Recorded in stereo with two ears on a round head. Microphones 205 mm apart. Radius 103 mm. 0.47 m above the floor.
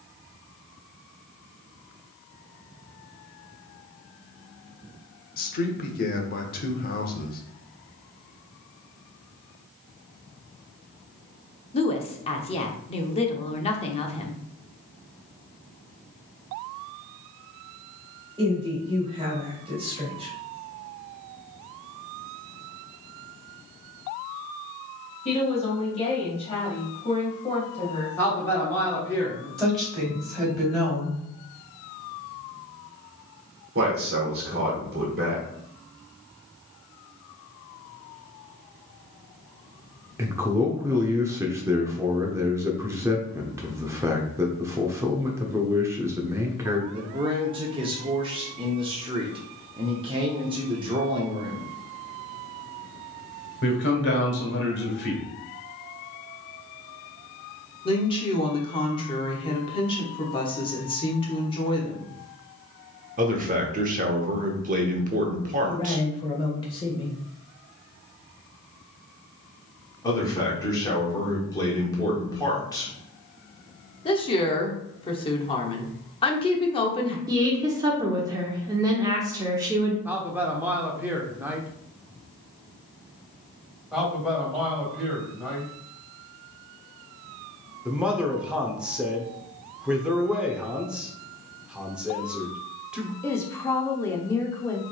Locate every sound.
5.4 s a man speaking: 40° left (ahead or behind), 0.9 m
11.7 s a woman speaking: 25° left (ahead or behind), 0.7 m
18.4 s a woman speaking: 25° right (ahead or behind), 1.8 m
25.2 s a woman speaking: 30° left (ahead or behind), 2 m
28.2 s a man speaking: 10° left (ahead or behind), 1.0 m
29.6 s a woman speaking: centre (ahead or behind), 2.5 m
33.8 s a man speaking: 45° right (ahead or behind), 1.5 m
40.2 s a man speaking: 10° right (ahead or behind), 0.8 m
46.9 s a man speaking: 20° right (ahead or behind), 0.8 m
53.6 s a man speaking: 50° left (ahead or behind), 1.6 m
57.9 s a woman speaking: 20° left (ahead or behind), 1.0 m
63.2 s a man speaking: 35° right (ahead or behind), 0.9 m
65.6 s a man speaking: 20° left (ahead or behind), 1.5 m
70.0 s a man speaking: 15° left (ahead or behind), 1.4 m
74.0 s a woman speaking: 25° left (ahead or behind), 0.8 m
77.3 s a woman speaking: 15° right (ahead or behind), 0.9 m
80.0 s a man speaking: 10° right (ahead or behind), 0.9 m
83.9 s a man speaking: centre (ahead or behind), 2.5 m
87.8 s a man speaking: 5° right (ahead or behind), 0.8 m
93.2 s a woman speaking: 10° left (ahead or behind), 0.7 m